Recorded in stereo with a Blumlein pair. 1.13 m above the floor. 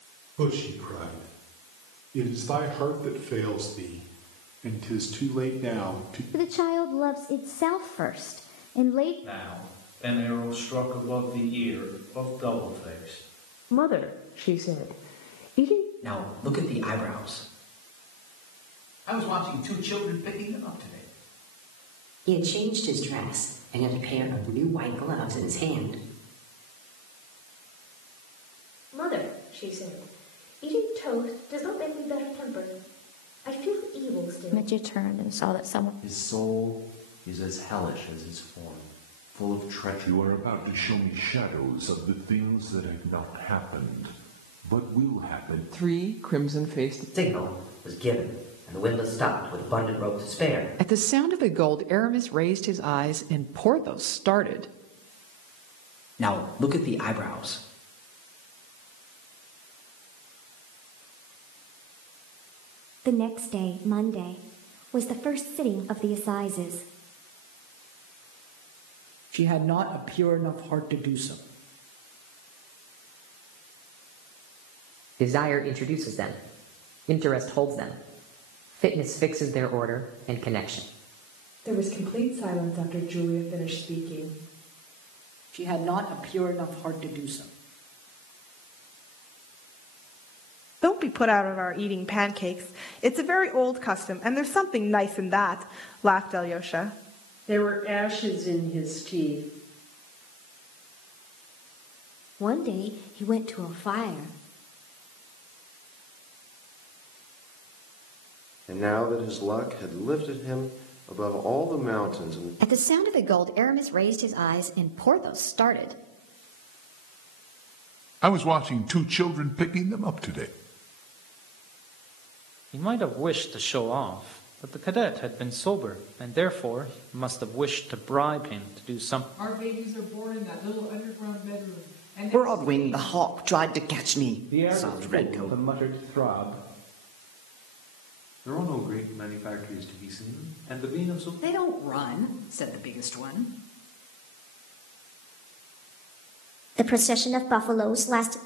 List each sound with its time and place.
0.4 s a man speaking: 45° right, 4.5 m; by 6.2 s 5° right, 2.5 m
6.3 s a woman speaking: 45° left, 0.6 m
9.2 s a man speaking: 20° left, 6 m
13.7 s a woman speaking: 50° left, 0.7 m
16.0 s a man speaking: 15° left, 5.5 m
19.1 s a man speaking: 50° left, 6.5 m
22.3 s a woman speaking: 50° right, 3 m
28.9 s a woman speaking: 30° left, 5 m
34.5 s a woman speaking: 50° left, 0.7 m
36.0 s a man speaking: 50° left, 1.8 m
40.1 s a man speaking: 70° right, 0.8 m
45.7 s a woman speaking: 20° right, 0.8 m
47.1 s a man speaking: 10° left, 4.5 m
50.8 s a woman speaking: 45° right, 0.7 m
56.2 s a man speaking: 20° left, 2.5 m
63.0 s a woman speaking: 30° right, 1.0 m
69.3 s a man speaking: 60° right, 0.8 m
75.2 s a man speaking: 40° right, 0.9 m
81.7 s a woman speaking: 5° right, 4.5 m
85.5 s a man speaking: 25° right, 2.5 m
90.8 s a woman speaking: 10° left, 0.9 m
97.5 s a woman speaking: straight ahead, 2 m
102.4 s a woman speaking: 25° left, 1.3 m
108.7 s a man speaking: 5° left, 2 m
112.6 s a woman speaking: 65° right, 0.5 m
118.2 s a man speaking: 10° right, 0.8 m
122.7 s a man speaking: 15° right, 1.0 m
129.4 s a woman speaking: 35° left, 7.5 m
132.3 s a man speaking: 25° right, 1.1 m
134.5 s a man speaking: 65° right, 1.0 m
138.4 s a man speaking: 30° left, 3 m
141.4 s a woman speaking: 55° left, 1.5 m
146.8 s a woman speaking: straight ahead, 1.3 m